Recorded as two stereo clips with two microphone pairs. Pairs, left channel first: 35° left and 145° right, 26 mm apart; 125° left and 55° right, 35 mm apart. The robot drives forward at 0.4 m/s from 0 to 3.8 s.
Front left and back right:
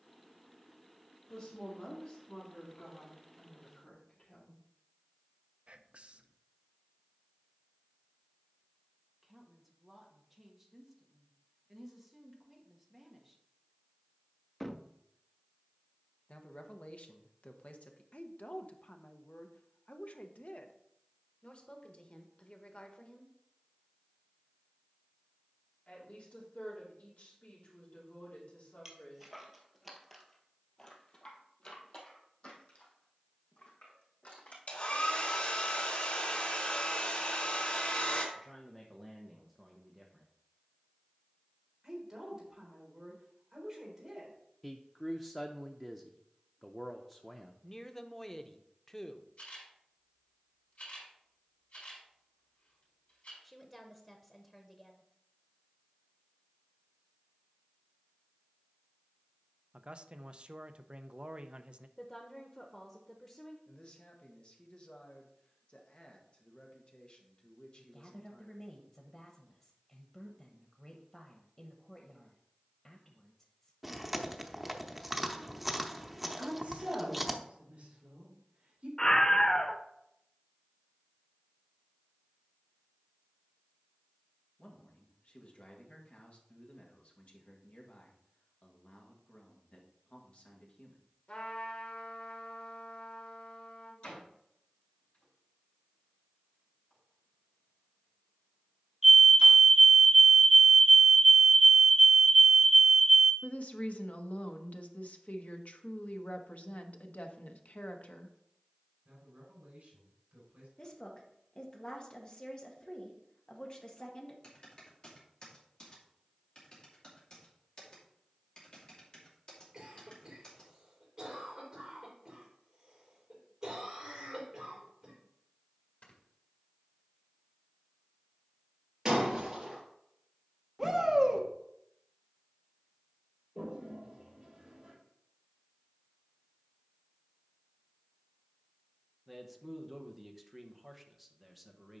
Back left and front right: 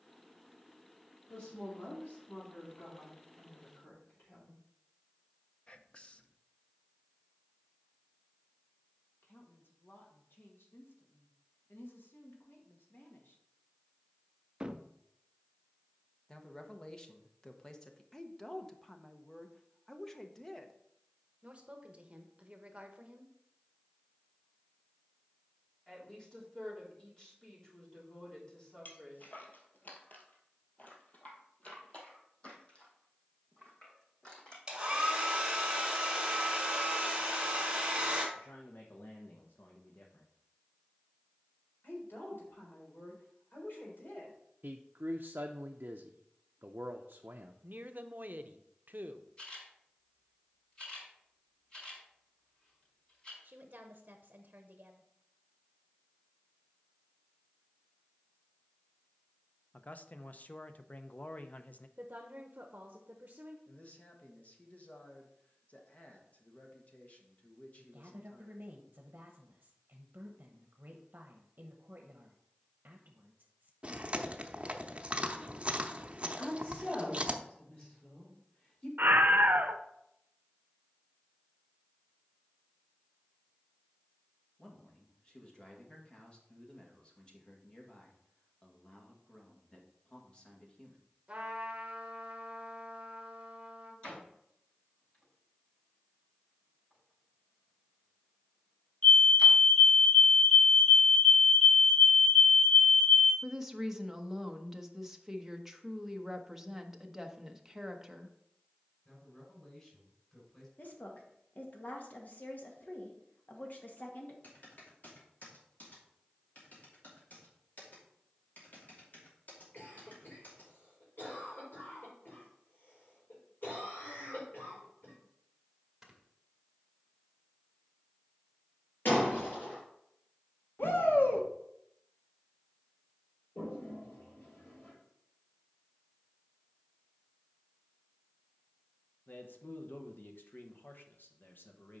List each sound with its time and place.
1.3 s a woman speaking: 75° left, 2.5 m; by 4.6 s 95° left, 2.5 m
5.7 s whispering: 175° right, 0.6 m
9.2 s a woman speaking: 130° left, 1.7 m
14.6 s a cupboard door: 50° right, 0.5 m
16.3 s a man speaking: 55° left, 1.0 m
18.1 s a woman speaking: 45° left, 0.8 m
21.4 s a woman speaking: 5° right, 1.3 m
25.9 s a woman speaking: 55° left, 3 m
28.9 s footsteps: 145° left, 1.9 m; by 34.6 s 60° left, 4.5 m
34.7 s a hair dryer: 10° left, 2.5 m
38.4 s a man speaking: 125° left, 1.0 m
41.8 s a woman speaking: 140° left, 4 m
44.6 s a man speaking: 40° right, 0.5 m
47.6 s a man speaking: 40° right, 0.7 m
49.4 s a camera shutter: 60° left, 4.5 m
53.4 s a woman speaking: 40° right, 0.9 m
59.7 s a man speaking: 170° left, 0.6 m
62.0 s a woman speaking: 30° right, 0.9 m
63.7 s a man speaking: 80° left, 1.6 m
67.8 s a woman speaking: 35° right, 0.9 m
73.8 s chewing: 65° right, 0.7 m
76.4 s a woman speaking: 175° left, 4.5 m
79.0 s a scream: 35° right, 0.7 m
84.6 s a man speaking: 60° left, 1.9 m
91.3 s a trumpet: 5° left, 1.6 m
94.0 s a door slam: 75° left, 4 m
99.0 s a fire alarm: 140° left, 1.1 m
103.4 s a woman speaking: 20° left, 0.9 m
109.0 s a man speaking: 165° right, 5 m
110.8 s a woman speaking: 90° left, 1.8 m
114.4 s typing on a keyboard: 90° left, 2.5 m
119.7 s a cough: 145° left, 5 m
126.0 s snoring: 25° left, 2 m
129.1 s breaking glass: 150° left, 5 m
130.8 s a shout: 140° left, 1.5 m
133.6 s a toilet flushing: 145° left, 5 m
139.3 s a man speaking: 130° left, 1.1 m